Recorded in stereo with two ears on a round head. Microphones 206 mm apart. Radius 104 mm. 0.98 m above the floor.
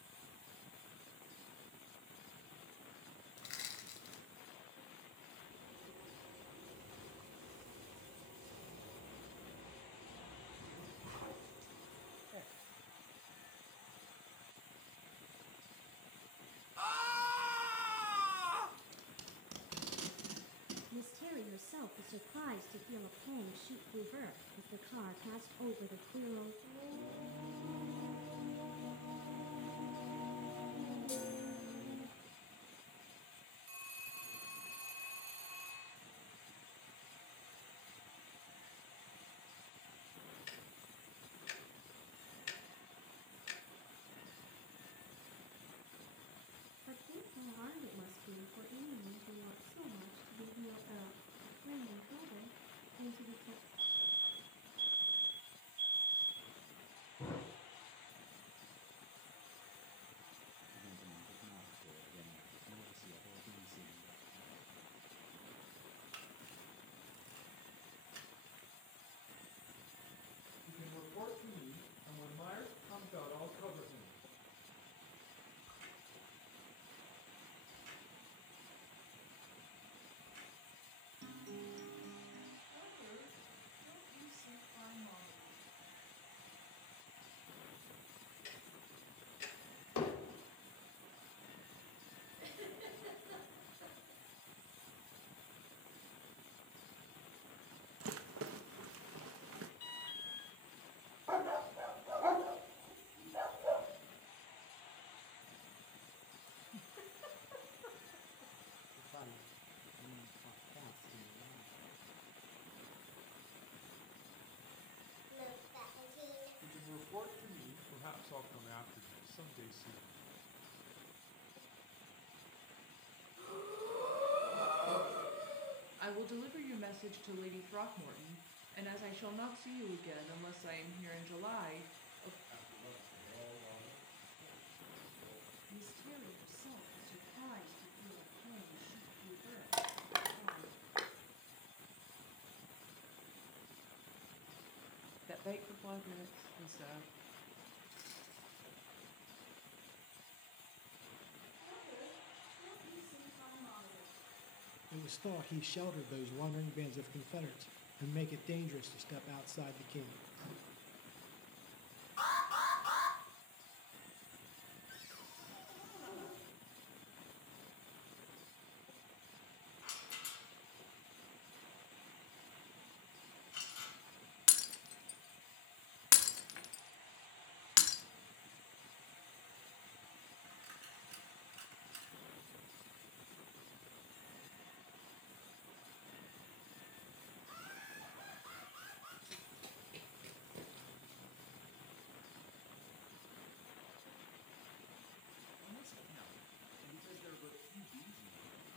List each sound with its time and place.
3.4 s crushing: 70° left (ahead or behind), 2.5 m
5.4 s a zipper: 80° right, 5.5 m
12.3 s a man speaking: 20° right (ahead or behind), 0.6 m
16.8 s a scream: 10° right (ahead or behind), 0.8 m
18.8 s tape being pulled: 75° right (ahead or behind), 1.0 m
20.9 s a woman speaking: 50° right (ahead or behind), 0.5 m
26.6 s singing: 50° right (ahead or behind), 1.9 m
31.1 s a chime: 5° left (ahead or behind), 0.7 m
33.7 s a phone ringing: 85° right, 4.5 m
40.5 s ticking: 65° left (ahead or behind), 1.6 m
46.9 s a woman speaking: 50° right (ahead or behind), 0.9 m
53.8 s a fire alarm: 75° right (ahead or behind), 6.5 m
57.2 s a thud: 15° left (ahead or behind), 3 m
60.8 s a man speaking: 15° right (ahead or behind), 0.7 m
66.1 s a camera shutter: 50° right (ahead or behind), 1.1 m
70.7 s a man speaking: 50° left (ahead or behind), 2 m
75.7 s a crack: 80° right, 6 m
81.2 s a guitar: 50° right (ahead or behind), 0.8 m
82.7 s a woman speaking: 70° right (ahead or behind), 2.0 m
88.5 s ticking: 35° left (ahead or behind), 3 m
90.0 s hammering: 65° left (ahead or behind), 1.8 m
92.4 s a giggle: 60° right (ahead or behind), 3.5 m
98.0 s a rattle: 65° right (ahead or behind), 0.5 m
99.8 s an alarm: 75° left (ahead or behind), 2.5 m
101.3 s a dog barking: 10° right (ahead or behind), 1.0 m
106.5 s a giggle: 10° left (ahead or behind), 1.1 m
109.0 s a woman speaking: 35° left (ahead or behind), 1.1 m
115.3 s singing: 70° right (ahead or behind), 1.5 m
116.6 s a man speaking: 15° right (ahead or behind), 1.9 m
117.9 s a man speaking: 20° left (ahead or behind), 0.8 m
123.4 s breathing: 40° right (ahead or behind), 3.5 m
126.0 s a woman speaking: 45° right (ahead or behind), 0.9 m
132.5 s a man speaking: 40° right (ahead or behind), 4 m
135.7 s a woman speaking: 45° right (ahead or behind), 1.3 m
139.7 s crushing: 20° right (ahead or behind), 0.7 m
145.3 s a woman speaking: 5° right (ahead or behind), 0.8 m
147.8 s crushing: 55° left (ahead or behind), 3.5 m
151.6 s a woman speaking: 65° right (ahead or behind), 3 m
154.9 s a man speaking: 35° left (ahead or behind), 0.6 m
160.3 s a microwave: 75° right (ahead or behind), 1.9 m
162.2 s an alarm: 45° left (ahead or behind), 4 m
164.9 s a cupboard door: 20° left (ahead or behind), 3 m
169.8 s a rattle: 75° left (ahead or behind), 3 m
174.5 s breaking glass: 60° left (ahead or behind), 0.7 m
180.4 s a dropped coin: 70° right (ahead or behind), 1.6 m
187.4 s laughter: 60° right (ahead or behind), 1.3 m
189.2 s running footsteps: centre (ahead or behind), 1.0 m; by 192.2 s 70° right (ahead or behind), 3.5 m
195.6 s a man speaking: 50° left (ahead or behind), 1.8 m